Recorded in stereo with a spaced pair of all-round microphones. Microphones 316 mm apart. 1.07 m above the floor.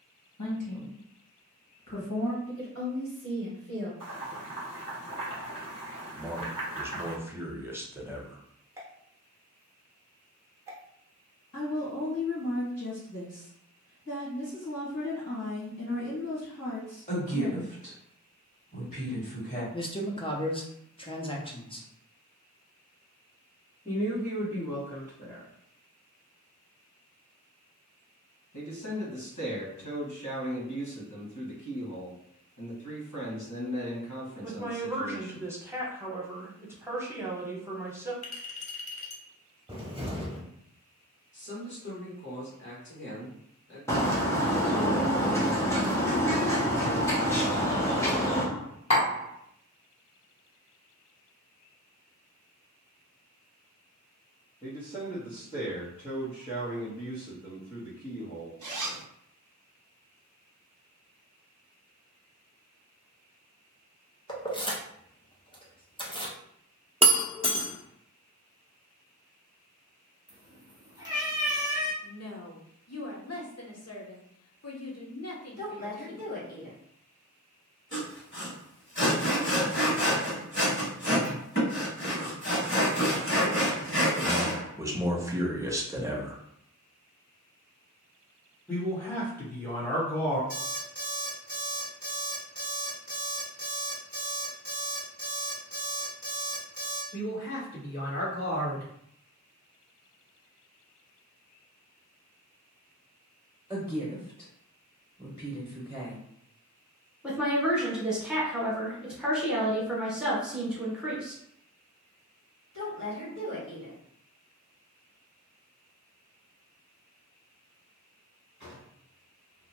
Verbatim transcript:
Until, performed, you could only see and feel. Mark is more furious than ever. I will only remark just this, that Missus Lawford and I, in our inmost hearts... A gift, repeated Fouquet. Mister Macabre's transactions. He knew he would be welcomed there. They descended the stair, Toad shouting abuse at them through the keyhole, and the three friends then met in conference on the situation. With my aversion to this cat, however, its partiality for myself... Some disturbing cause acts again. They descended the stair, Toad shouting abuse at them through the keyhole. No, you are less than a servant, for you do nothing. Don't let her do it, Edith. Was more furious than ever. We will have to be on our guard. We will have to be on our guard. A gift, repeated Fouquet. With my aversion to this cat, however, its partiality for myself seemed to increase. Don't let her do it, Edith.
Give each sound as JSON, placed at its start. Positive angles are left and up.
{"t": 0.4, "sound": "a woman speaking", "side_deg": 70, "distance_m": 1.2}
{"t": 2.5, "sound": "a woman speaking", "side_deg": -45, "distance_m": 1.2}
{"t": 4.0, "sound": "boiling", "side_deg": 70, "distance_m": 1.7}
{"t": 6.2, "sound": "a man speaking", "side_deg": -5, "distance_m": 0.6}
{"t": 8.8, "sound": "a pop", "side_deg": -10, "distance_m": 0.7}
{"t": 11.5, "sound": "a woman speaking", "side_deg": 55, "distance_m": 1.7}
{"t": 17.1, "sound": "a woman speaking", "side_deg": 25, "distance_m": 1.8}
{"t": 19.7, "sound": "a man speaking", "side_deg": 15, "distance_m": 0.5}
{"t": 23.9, "sound": "a woman speaking", "side_deg": 25, "distance_m": 1.2}
{"t": 28.5, "sound": "a man speaking", "side_deg": 65, "distance_m": 1.3}
{"t": 34.4, "sound": "a woman speaking", "side_deg": -10, "distance_m": 0.7}
{"t": 38.2, "sound": "a clink", "side_deg": 55, "distance_m": 0.6}
{"t": 39.7, "sound": "a cupboard door", "side_deg": -15, "distance_m": 0.8}
{"t": 41.3, "sound": "a man speaking", "side_deg": 35, "distance_m": 1.3}
{"t": 43.9, "sound": "a bird", "side_deg": 10, "distance_m": 0.7}
{"t": 48.9, "sound": "tapping", "side_deg": 20, "distance_m": 1.9}
{"t": 54.6, "sound": "a man speaking", "side_deg": 15, "distance_m": 1.0}
{"t": 58.6, "sound": "a zipper", "side_deg": -70, "distance_m": 0.5}
{"t": 64.3, "sound": "keys jangling", "side_deg": 15, "distance_m": 0.6}
{"t": 67.0, "sound": "breaking glass", "side_deg": -20, "distance_m": 0.6}
{"t": 70.3, "sound": "a cat meowing", "side_deg": -15, "distance_m": 1.0}
{"t": 72.0, "sound": "a woman speaking", "side_deg": 55, "distance_m": 0.6}
{"t": 75.6, "sound": "a woman speaking", "side_deg": 30, "distance_m": 1.1}
{"t": 77.9, "sound": "sawing", "side_deg": 40, "distance_m": 1.5}
{"t": 84.2, "sound": "a man speaking", "side_deg": -10, "distance_m": 0.6}
{"t": 88.7, "sound": "a man speaking", "side_deg": 5, "distance_m": 1.3}
{"t": 90.5, "sound": "an alarm clock", "side_deg": 35, "distance_m": 1.4}
{"t": 97.1, "sound": "a man speaking", "side_deg": 30, "distance_m": 1.9}
{"t": 103.7, "sound": "a woman speaking", "side_deg": -10, "distance_m": 0.7}
{"t": 107.2, "sound": "a woman speaking", "side_deg": -5, "distance_m": 0.9}
{"t": 112.7, "sound": "a woman speaking", "side_deg": 75, "distance_m": 1.6}
{"t": 118.6, "sound": "a drawer", "side_deg": 30, "distance_m": 2.0}